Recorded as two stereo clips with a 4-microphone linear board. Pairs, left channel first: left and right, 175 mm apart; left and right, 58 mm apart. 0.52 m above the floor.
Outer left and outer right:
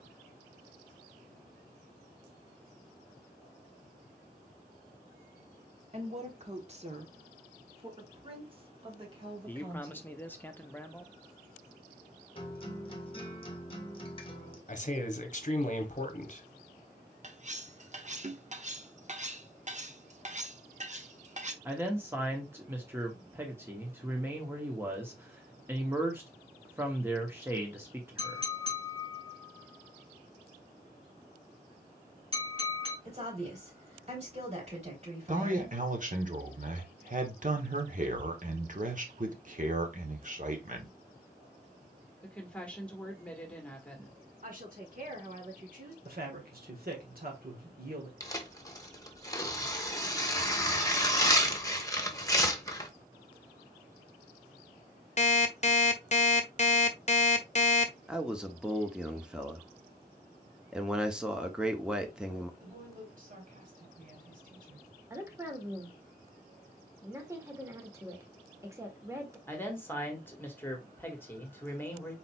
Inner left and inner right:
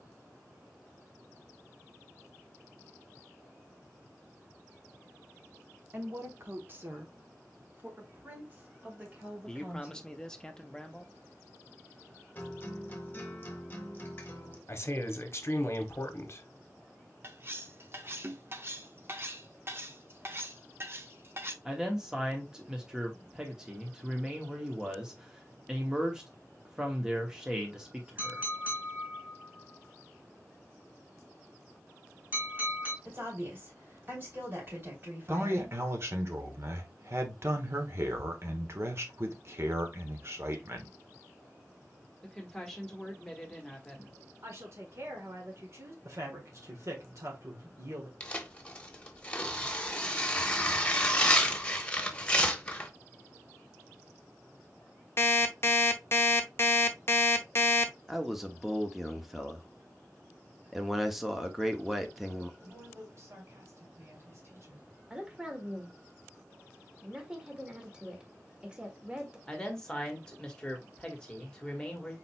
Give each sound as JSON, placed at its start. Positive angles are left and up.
{"t": 5.9, "sound": "a woman speaking", "side_deg": -35, "distance_m": 0.9}
{"t": 9.5, "sound": "a man speaking", "side_deg": 10, "distance_m": 0.7}
{"t": 12.3, "sound": "a guitar", "side_deg": 30, "distance_m": 1.1}
{"t": 14.7, "sound": "a man speaking", "side_deg": 45, "distance_m": 1.0}
{"t": 17.2, "sound": "cutlery clinking", "side_deg": -45, "distance_m": 0.6}
{"t": 21.6, "sound": "a man speaking", "side_deg": -15, "distance_m": 0.9}
{"t": 28.2, "sound": "a clink", "side_deg": -35, "distance_m": 2.0}
{"t": 33.0, "sound": "a woman speaking", "side_deg": -40, "distance_m": 3.0}
{"t": 35.3, "sound": "a man speaking", "side_deg": -45, "distance_m": 1.1}
{"t": 42.2, "sound": "a woman speaking", "side_deg": 5, "distance_m": 1.5}
{"t": 44.4, "sound": "a woman speaking", "side_deg": -50, "distance_m": 1.6}
{"t": 46.0, "sound": "a man speaking", "side_deg": -60, "distance_m": 1.4}
{"t": 48.2, "sound": "tearing paper", "side_deg": 20, "distance_m": 0.9}
{"t": 55.2, "sound": "an alarm clock", "side_deg": 40, "distance_m": 0.7}
{"t": 58.1, "sound": "a man speaking", "side_deg": -5, "distance_m": 0.7}
{"t": 62.6, "sound": "a woman speaking", "side_deg": -50, "distance_m": 2.5}
{"t": 65.1, "sound": "a woman speaking", "side_deg": -15, "distance_m": 1.3}
{"t": 69.5, "sound": "a man speaking", "side_deg": 10, "distance_m": 1.4}